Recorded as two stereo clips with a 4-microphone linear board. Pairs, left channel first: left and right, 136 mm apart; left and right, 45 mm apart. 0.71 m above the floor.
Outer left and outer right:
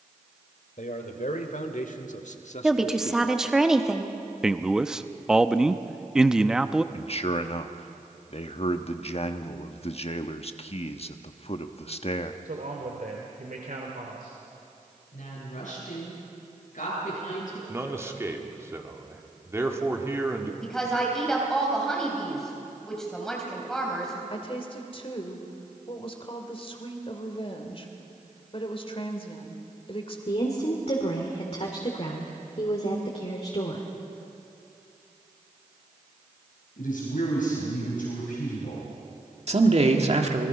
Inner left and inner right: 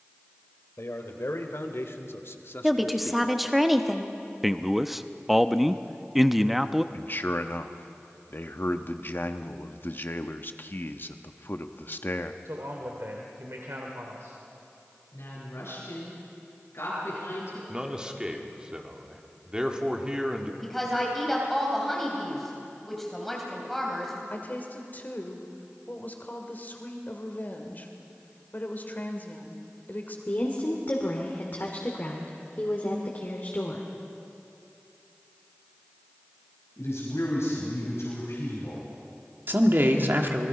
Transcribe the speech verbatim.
He'll be too savage for anything. Saint Louis, Albany, Indianapolis. And sure enough, they heard the jangle of the jailer's keys at the foot of the stairs. So onward then, you may count upon us. Man rushed in, got behind him. None escaped, said I. Therefore hear and... Because I eat up all the honeybees, which the Munchkin farmers... I tasted, too, what was called the sweet of revenge, but it was transient. It ex- the instant Debray had touched the ground, he was at the carriage door. It is wearisome even to repeat it all. Some days after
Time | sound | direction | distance
0.8 | a man speaking | 75° left (ahead or behind) | 2.5 m
2.6 | a woman speaking | 5° right (ahead or behind) | 1.2 m
4.4 | a man speaking | 5° right (ahead or behind) | 0.6 m
6.9 | a man speaking | 45° left (ahead or behind) | 1.0 m
12.4 | a man speaking | 75° right (ahead or behind) | 2 m
15.1 | a woman speaking | 70° left (ahead or behind) | 10 m
17.7 | a man speaking | 20° right (ahead or behind) | 1.9 m
20.6 | a woman speaking | 5° left (ahead or behind) | 3.5 m
24.3 | a woman speaking | 40° left (ahead or behind) | 2.5 m
30.3 | a woman speaking | 45° left (ahead or behind) | 2 m
36.8 | a man speaking | 80° left | 4.5 m
39.5 | a man speaking | 50° right (ahead or behind) | 1.8 m